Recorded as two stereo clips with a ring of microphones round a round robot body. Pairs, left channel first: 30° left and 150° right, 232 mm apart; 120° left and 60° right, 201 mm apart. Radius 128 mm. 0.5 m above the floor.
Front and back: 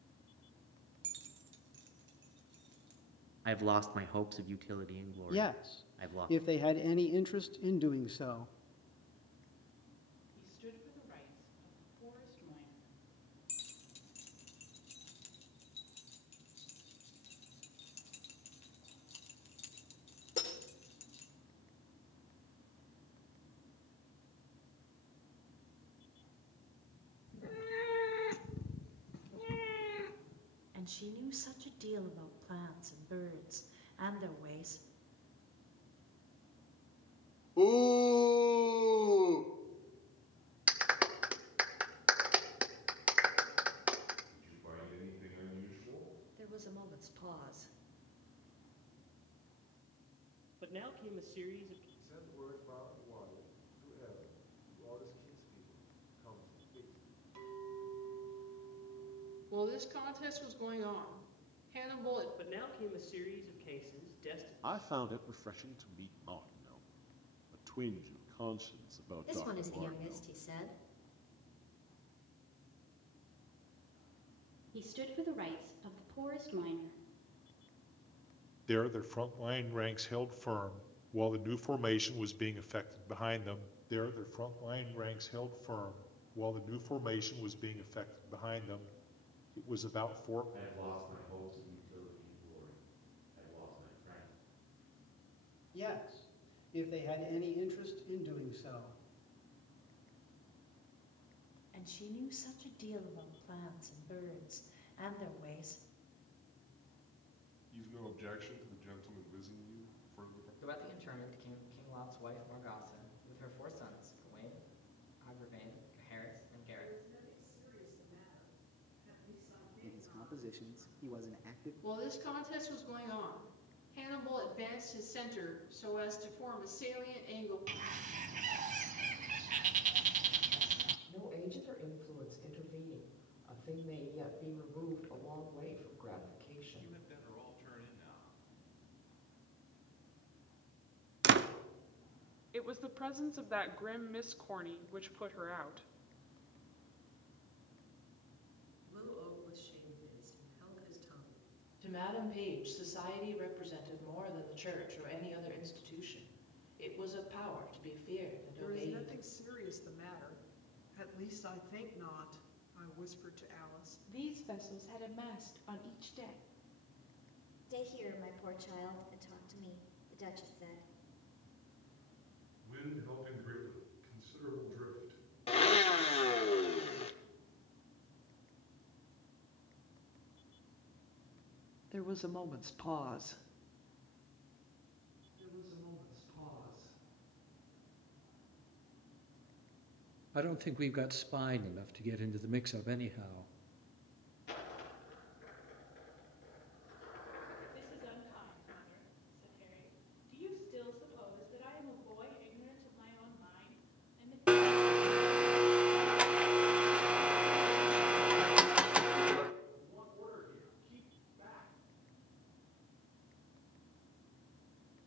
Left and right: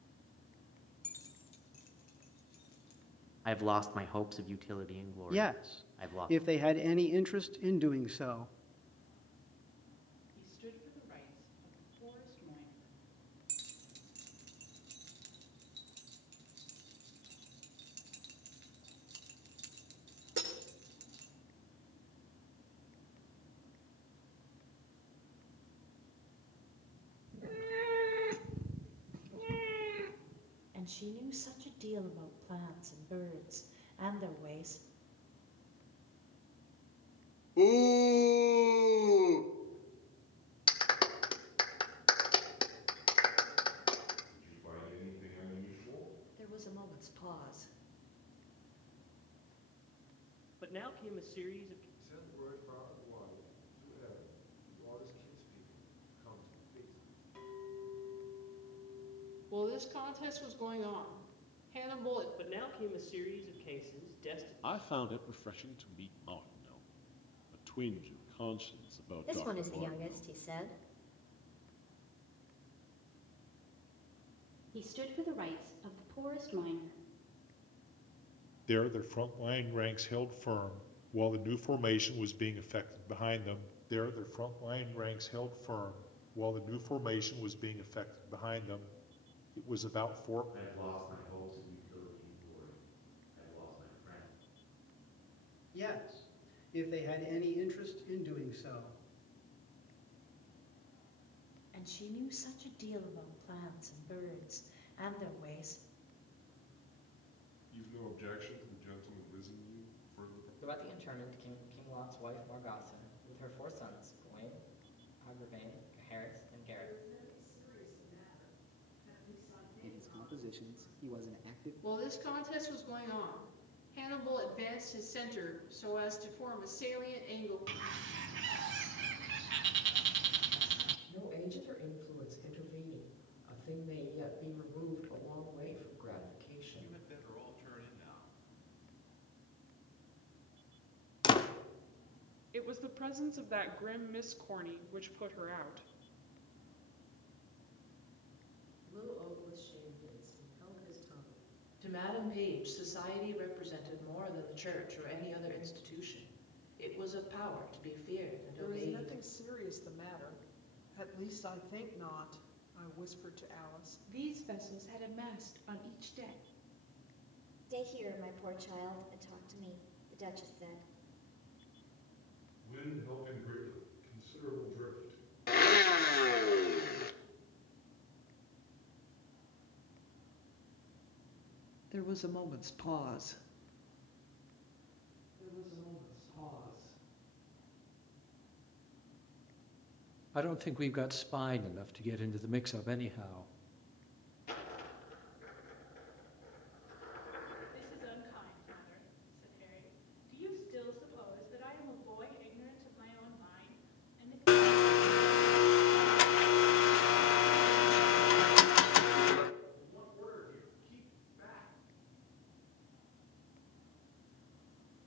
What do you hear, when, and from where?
1.0 s keys jangling: 155° right, 0.7 m; by 3.0 s 165° left, 2.5 m
3.5 s a man speaking: 145° right, 0.8 m
5.3 s a man speaking: 15° left, 0.7 m
10.3 s a woman speaking: 80° left, 7 m
13.5 s keys jangling: 30° right, 1.7 m
20.4 s breaking glass: 30° right, 4 m
27.3 s a cat meowing: 15° right, 0.9 m
30.7 s a woman speaking: 120° right, 1.8 m
37.6 s a shout: 95° left, 1.1 m
40.7 s a clap: 135° left, 1.0 m
44.3 s a man speaking: 170° left, 4.5 m
46.4 s a woman speaking: 165° left, 2 m
50.6 s a man speaking: 160° right, 1.5 m
52.0 s a man speaking: 105° left, 5.5 m
57.4 s a clink: 155° right, 2.5 m
59.5 s a woman speaking: 115° right, 2 m
62.4 s a man speaking: 70° left, 2.5 m
64.6 s a man speaking: 150° left, 0.7 m
69.3 s a woman speaking: 40° left, 2.5 m
74.7 s a woman speaking: 120° right, 1.9 m
78.7 s a man speaking: 120° left, 0.9 m
83.9 s a man speaking: 80° left, 1.2 m
90.5 s a man speaking: 155° left, 7.5 m
95.7 s a man speaking: 95° left, 3.5 m
101.7 s a woman speaking: 85° left, 3 m
107.7 s a man speaking: 120° left, 3 m
110.6 s a man speaking: 65° left, 5.5 m
116.8 s a woman speaking: 160° left, 9.5 m
119.8 s a man speaking: 80° right, 1.4 m
121.8 s a woman speaking: 80° left, 5.5 m
127.7 s a bird: 95° right, 0.5 m
131.1 s a woman speaking: 115° left, 6.5 m
136.8 s a man speaking: 80° left, 4.5 m
141.2 s a door slam: 175° right, 0.7 m
142.5 s a woman speaking: 70° right, 1.4 m
148.9 s a woman speaking: 135° right, 6 m
151.8 s a woman speaking: 85° left, 7 m
158.6 s a woman speaking: 55° left, 3 m
164.1 s a woman speaking: 35° right, 1.8 m
167.7 s a woman speaking: 15° right, 5.5 m
172.6 s a man speaking: straight behind, 9.5 m
175.5 s a blender: 90° left, 1.2 m
181.9 s a woman speaking: 115° left, 0.9 m
185.4 s a woman speaking: 160° right, 6.5 m
190.3 s a man speaking: 150° right, 0.9 m
194.5 s a dropped coin: 75° left, 6 m
197.7 s a woman speaking: 95° left, 8.5 m
204.5 s a blender: 125° left, 0.5 m
209.8 s a man speaking: 145° left, 8 m